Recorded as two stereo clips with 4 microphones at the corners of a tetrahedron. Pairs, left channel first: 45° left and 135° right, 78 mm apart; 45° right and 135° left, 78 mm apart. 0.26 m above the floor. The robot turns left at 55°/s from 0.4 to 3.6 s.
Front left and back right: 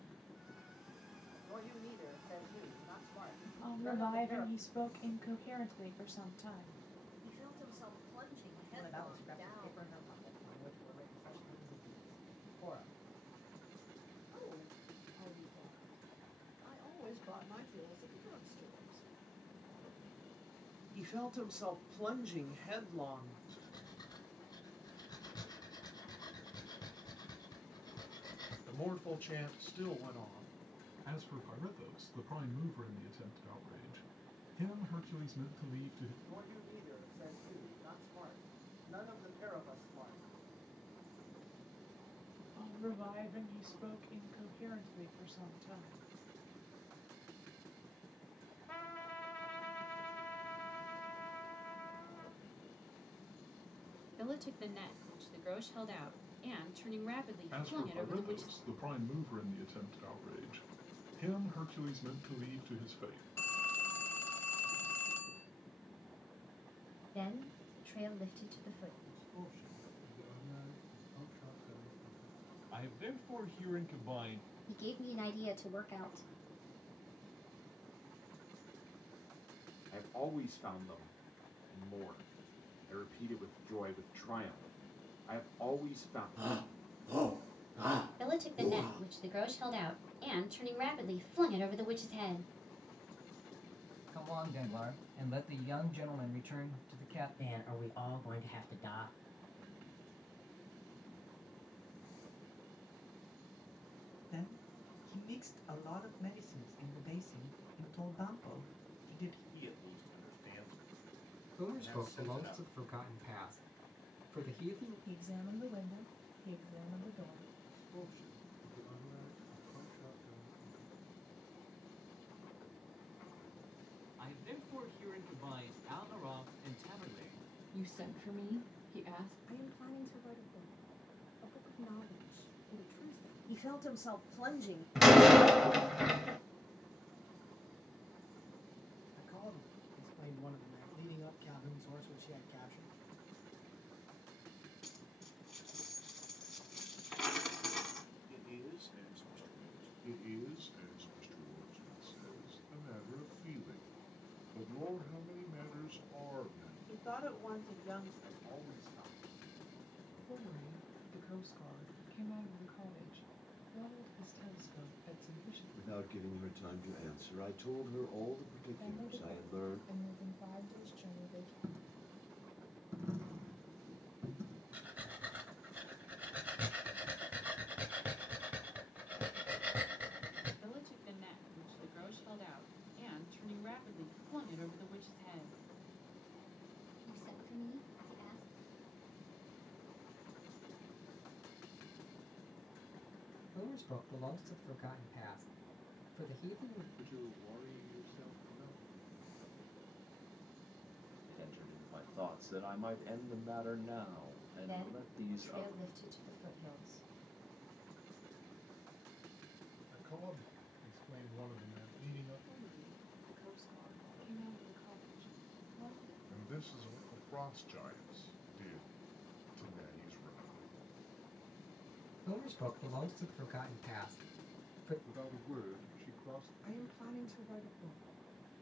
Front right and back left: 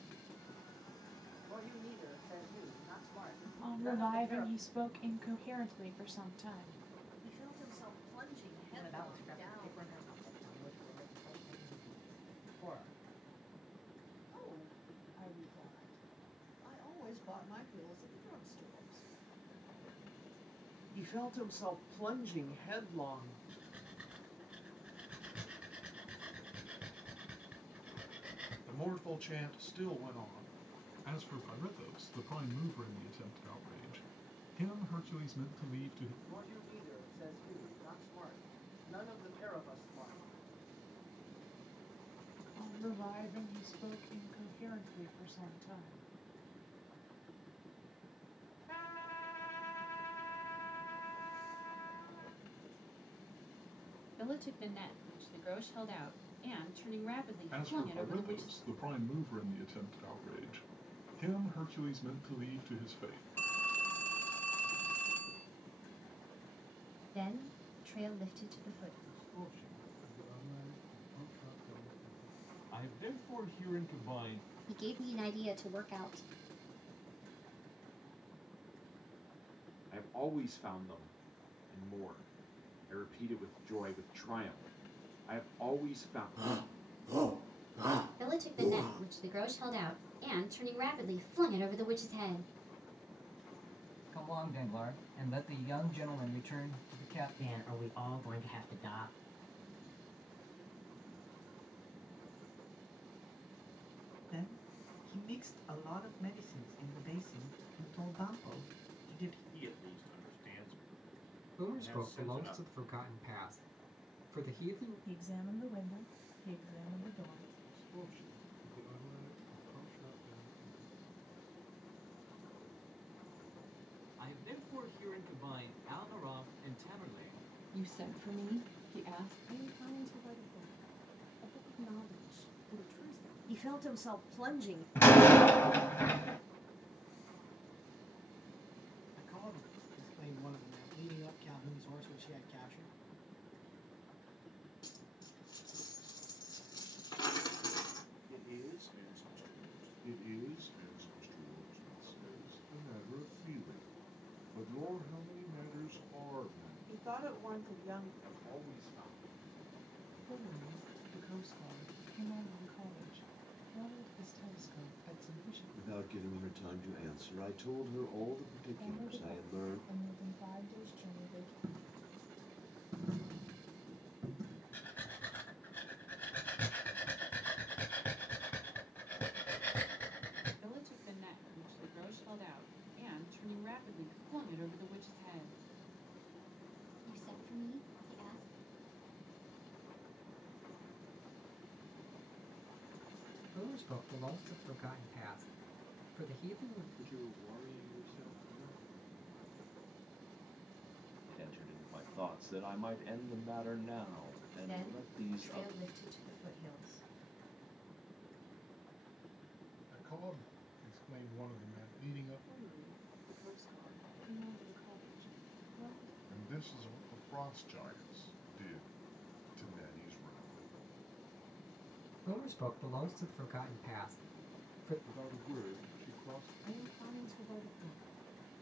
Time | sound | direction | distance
1.4 | a man speaking | 120° left | 1.3 m
3.5 | a woman speaking | 50° left | 1.4 m
7.2 | a woman speaking | 140° right | 1.4 m
8.7 | a man speaking | 20° left | 1.4 m
14.3 | a woman speaking | 105° right | 1.5 m
20.9 | a woman speaking | 70° right | 1.0 m
23.5 | breathing | 60° left | 1.9 m
28.7 | a man speaking | 15° left | 1.0 m
31.1 | a man speaking | 130° right | 2 m
36.2 | a man speaking | 125° right | 1.2 m
42.4 | a woman speaking | 75° right | 1.4 m
48.7 | a trumpet | 10° right | 1.2 m
54.2 | a woman speaking | 50° right | 0.9 m
57.5 | a man speaking | 165° right | 1.4 m
63.4 | a phone ringing | straight ahead | 0.6 m
67.1 | a woman speaking | 75° left | 0.9 m
69.0 | a man speaking | 170° right | 1.9 m
72.7 | a man speaking | 75° right | 1.2 m
74.7 | a woman speaking | 45° left | 1.2 m
79.9 | a man speaking | 50° left | 1.6 m
86.4 | a shout | 165° left | 1.7 m
88.2 | a woman speaking | 155° left | 2 m
94.1 | a man speaking | 85° right | 1.5 m
97.4 | a man speaking | 20° left | 1.7 m
104.3 | a man speaking | 25° left | 1.5 m
109.5 | a man speaking | 20° left | 1.4 m
111.6 | a man speaking | 165° left | 2 m
115.0 | a woman speaking | 85° right | 1.7 m
117.6 | a man speaking | 55° left | 2 m
124.2 | a man speaking | 170° left | 2 m
127.7 | a woman speaking | 170° right | 1.5 m
129.5 | a woman speaking | 40° left | 1.0 m
133.5 | a woman speaking | 50° left | 1.2 m
134.9 | a door slam | 50° right | 0.7 m
139.2 | a man speaking | 25° left | 1.1 m
144.8 | a dropped coin | 40° right | 0.8 m
148.3 | a man speaking | 155° left | 1.3 m
150.0 | a man speaking | 150° left | 1.2 m
156.9 | a woman speaking | 110° left | 1.1 m
158.2 | a man speaking | 150° right | 1.8 m
160.3 | a woman speaking | 15° left | 1.2 m
165.8 | a man speaking | 60° left | 1.5 m
168.8 | a woman speaking | 140° left | 0.9 m
171.6 | a dropped coin | 170° left | 0.6 m
174.7 | breathing | 85° right | 0.8 m
180.6 | a woman speaking | 105° left | 1.2 m
187.1 | a woman speaking | 30° left | 1.6 m
193.6 | a man speaking | 55° left | 2 m
197.0 | a man speaking | straight behind | 1.2 m
201.3 | a man speaking | 165° right | 1.1 m
204.7 | a woman speaking | 130° right | 2.0 m
209.9 | a man speaking | 150° right | 1.0 m
212.5 | a woman speaking | 170° left | 1.5 m
216.3 | a man speaking | straight ahead | 0.9 m
222.3 | a man speaking | 15° right | 2 m
225.1 | a man speaking | 80° right | 1.2 m
226.6 | a woman speaking | 45° right | 1.2 m